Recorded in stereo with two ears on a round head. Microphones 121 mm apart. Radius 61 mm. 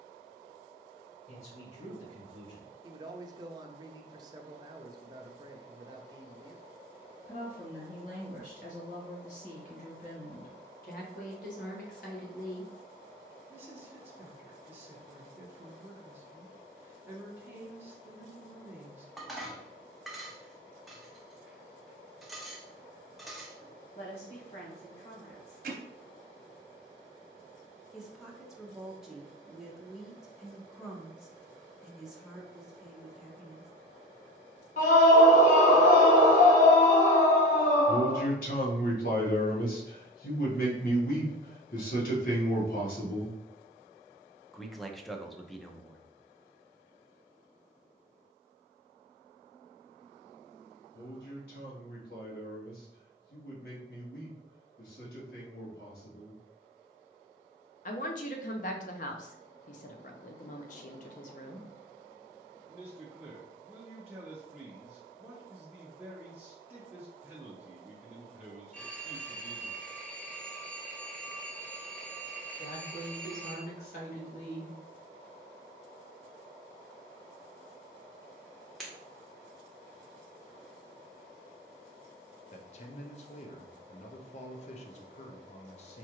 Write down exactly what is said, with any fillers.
In sweet drew the conclusion. He would always go on reading for several hours without a break and without being weary. But often then he languished as a lover of the sea can droop inland. Jack waved his arm excitedly. Missus Fitzpatrick is simply fit for her husband and retains the little remains. Let us be friends and comrades. His pockets were bulging with wheat and crumbs, and his heart was filled with happiness. Hold your tongue, replied Aramis. You would make me weep, if such a thing were possible. Greek-like struggles would be no more. Hold your tongue, replied Aramis. You would make me weep, if such a thing were possible. I want you to come back to the house, he said abruptly the moment she entered his room. Mister Clerk, will you tell us, please, what is the very stiffest penalty we can impose for peaceably... Jack waved his arm excitedly. That ten minutes later, another fall of fishes occurred upon the same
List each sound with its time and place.
1.3 s a man speaking: 50° left (ahead or behind), 2 m
2.8 s a man speaking: 30° right (ahead or behind), 0.5 m
7.2 s a woman speaking: 65° left (ahead or behind), 1.6 m
10.8 s a woman speaking: 65° left (ahead or behind), 1.3 m
13.5 s a woman speaking: 15° right (ahead or behind), 1.2 m
19.2 s dishes clattering: centre (ahead or behind), 0.7 m
23.9 s a woman speaking: 50° left (ahead or behind), 1.8 m
25.6 s hammering: 70° right (ahead or behind), 0.9 m
27.9 s a woman speaking: 5° right (ahead or behind), 0.7 m
34.8 s a scream: 65° left (ahead or behind), 1.1 m
37.9 s a man speaking: 75° left (ahead or behind), 1.2 m
44.5 s a man speaking: centre (ahead or behind), 0.5 m
50.9 s a man speaking: 75° left (ahead or behind), 1.6 m
57.9 s a woman speaking: 60° left (ahead or behind), 0.6 m
62.5 s a man speaking: 10° right (ahead or behind), 0.6 m
68.7 s a phone ringing: 10° left (ahead or behind), 0.9 m
72.5 s a woman speaking: 60° left (ahead or behind), 1.9 m
78.8 s breaking glass: centre (ahead or behind), 1.0 m
82.5 s a man speaking: 50° left (ahead or behind), 0.6 m